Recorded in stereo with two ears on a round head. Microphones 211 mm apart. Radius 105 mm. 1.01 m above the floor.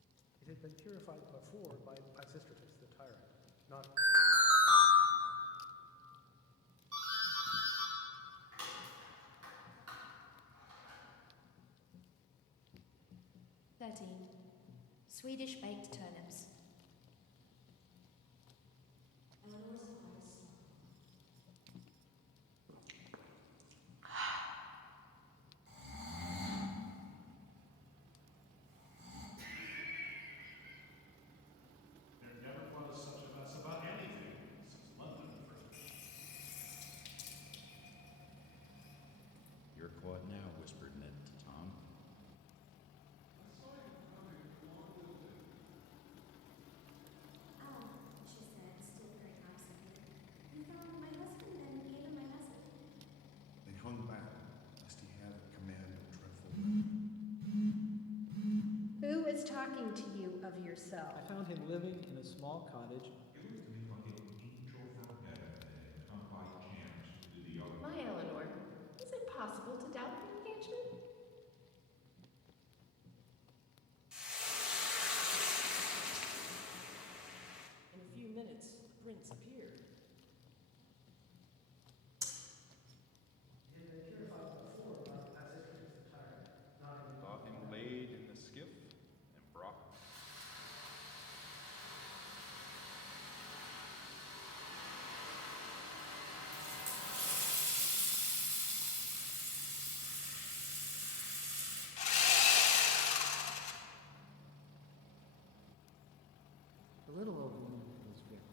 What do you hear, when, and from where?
0.4 s a man speaking: 15° left (ahead or behind), 0.8 m
4.0 s an alarm: 65° right (ahead or behind), 5 m
6.9 s a doorbell: 70° right (ahead or behind), 4 m
13.8 s a woman speaking: 35° left (ahead or behind), 1.1 m
19.4 s a woman speaking: 15° right (ahead or behind), 2.5 m
22.7 s a pop: 55° right (ahead or behind), 0.8 m
25.7 s snoring: 45° right (ahead or behind), 2.0 m
29.4 s laughter: 40° right (ahead or behind), 1.0 m
32.2 s a man speaking: 85° right, 4.5 m
35.7 s a running tap: 50° left (ahead or behind), 2 m
39.8 s a man speaking: 35° left (ahead or behind), 0.9 m
43.4 s a man speaking: 45° right (ahead or behind), 3.5 m
47.6 s a woman speaking: 50° right (ahead or behind), 2.5 m
53.7 s a man speaking: 40° left (ahead or behind), 1.3 m
56.5 s a phone buzzing: 40° right (ahead or behind), 1.1 m
59.0 s a woman speaking: 5° right (ahead or behind), 1.1 m
61.1 s a man speaking: 20° left (ahead or behind), 0.8 m
63.3 s a man speaking: 60° right (ahead or behind), 4.5 m
67.8 s a woman speaking: centre (ahead or behind), 2 m
74.1 s frying: 5° right (ahead or behind), 1.1 m
77.9 s a woman speaking: 25° right (ahead or behind), 1.1 m
82.2 s breathing: 15° right (ahead or behind), 1.3 m
83.7 s a man speaking: 80° right, 4.5 m
87.2 s a man speaking: 5° left (ahead or behind), 1.1 m
89.9 s sawing: 75° right (ahead or behind), 3.5 m
96.5 s a running tap: 30° right (ahead or behind), 3 m
102.0 s sawing: 30° left (ahead or behind), 1.3 m
107.1 s a woman speaking: 45° right (ahead or behind), 0.7 m